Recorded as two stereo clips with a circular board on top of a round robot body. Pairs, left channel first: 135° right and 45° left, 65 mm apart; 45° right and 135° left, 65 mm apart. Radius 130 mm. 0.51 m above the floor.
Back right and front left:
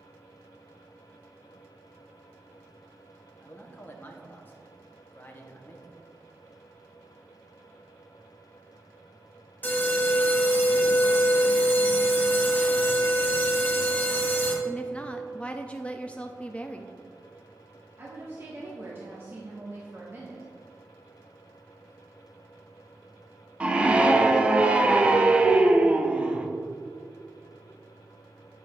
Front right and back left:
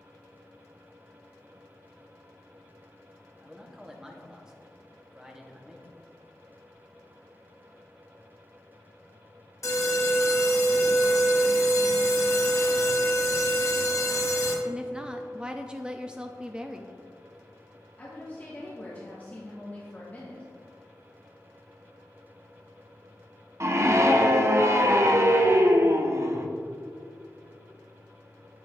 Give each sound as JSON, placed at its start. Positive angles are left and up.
{"t": 3.4, "sound": "a man speaking", "azimuth_deg": -155, "distance_m": 1.2}
{"t": 9.6, "sound": "an alarm", "azimuth_deg": -75, "distance_m": 2.5}
{"t": 14.7, "sound": "a woman speaking", "azimuth_deg": -175, "distance_m": 0.7}
{"t": 18.0, "sound": "a woman speaking", "azimuth_deg": 10, "distance_m": 1.7}
{"t": 23.6, "sound": "a scream", "azimuth_deg": 110, "distance_m": 1.3}